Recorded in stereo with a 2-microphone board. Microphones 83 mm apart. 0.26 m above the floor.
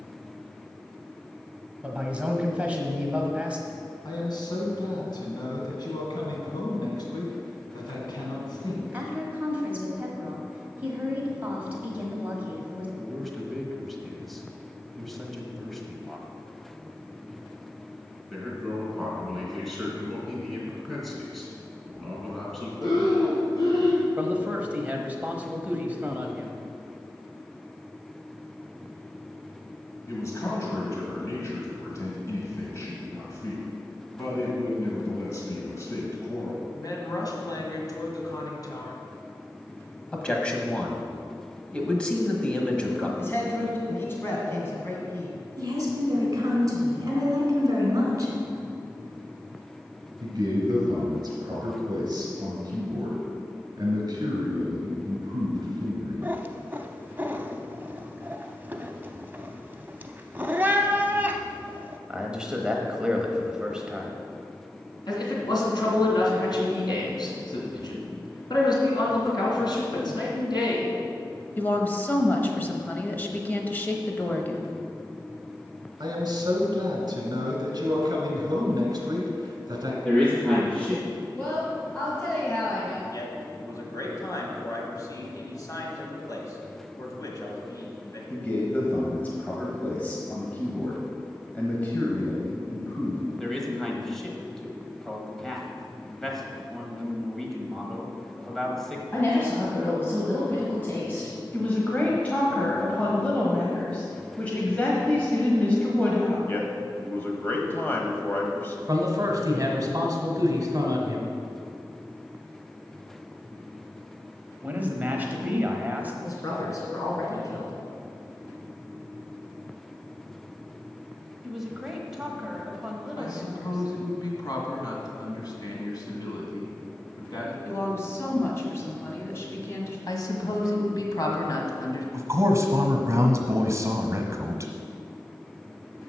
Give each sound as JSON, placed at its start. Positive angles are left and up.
{"t": 1.8, "sound": "a man speaking", "side_deg": -15, "distance_m": 1.3}
{"t": 4.0, "sound": "a man speaking", "side_deg": 55, "distance_m": 2.5}
{"t": 8.9, "sound": "a woman speaking", "side_deg": -20, "distance_m": 1.8}
{"t": 13.0, "sound": "a man speaking", "side_deg": 0, "distance_m": 1.4}
{"t": 18.3, "sound": "a man speaking", "side_deg": 0, "distance_m": 3.0}
{"t": 22.8, "sound": "breathing", "side_deg": 45, "distance_m": 2.5}
{"t": 24.2, "sound": "a man speaking", "side_deg": -20, "distance_m": 1.0}
{"t": 30.1, "sound": "a man speaking", "side_deg": 35, "distance_m": 1.9}
{"t": 36.7, "sound": "a woman speaking", "side_deg": 45, "distance_m": 1.9}
{"t": 40.1, "sound": "a man speaking", "side_deg": 10, "distance_m": 1.3}
{"t": 43.2, "sound": "a man speaking", "side_deg": 25, "distance_m": 2.0}
{"t": 45.6, "sound": "a woman speaking", "side_deg": -40, "distance_m": 3.0}
{"t": 50.2, "sound": "a man speaking", "side_deg": -45, "distance_m": 3.5}
{"t": 56.2, "sound": "a cat meowing", "side_deg": -20, "distance_m": 0.6}
{"t": 62.1, "sound": "a man speaking", "side_deg": -10, "distance_m": 0.9}
{"t": 65.1, "sound": "a man speaking", "side_deg": 60, "distance_m": 2.5}
{"t": 71.6, "sound": "a woman speaking", "side_deg": 20, "distance_m": 0.9}
{"t": 76.0, "sound": "a man speaking", "side_deg": -50, "distance_m": 2.0}
{"t": 80.0, "sound": "a man speaking", "side_deg": -5, "distance_m": 3.5}
{"t": 81.3, "sound": "a woman speaking", "side_deg": 10, "distance_m": 2.0}
{"t": 83.1, "sound": "a man speaking", "side_deg": 45, "distance_m": 1.8}
{"t": 88.3, "sound": "a man speaking", "side_deg": 20, "distance_m": 1.3}
{"t": 93.4, "sound": "a man speaking", "side_deg": 5, "distance_m": 1.3}
{"t": 99.1, "sound": "a woman speaking", "side_deg": 25, "distance_m": 1.6}
{"t": 101.5, "sound": "a woman speaking", "side_deg": 15, "distance_m": 1.5}
{"t": 106.5, "sound": "a man speaking", "side_deg": 25, "distance_m": 1.3}
{"t": 108.9, "sound": "a man speaking", "side_deg": -40, "distance_m": 1.7}
{"t": 114.6, "sound": "a man speaking", "side_deg": -20, "distance_m": 1.1}
{"t": 116.2, "sound": "a woman speaking", "side_deg": 40, "distance_m": 3.0}
{"t": 121.4, "sound": "a woman speaking", "side_deg": -5, "distance_m": 1.5}
{"t": 123.2, "sound": "a man speaking", "side_deg": 50, "distance_m": 1.9}
{"t": 127.7, "sound": "a woman speaking", "side_deg": 30, "distance_m": 1.7}
{"t": 130.1, "sound": "a man speaking", "side_deg": 50, "distance_m": 1.4}
{"t": 132.1, "sound": "a man speaking", "side_deg": -40, "distance_m": 1.2}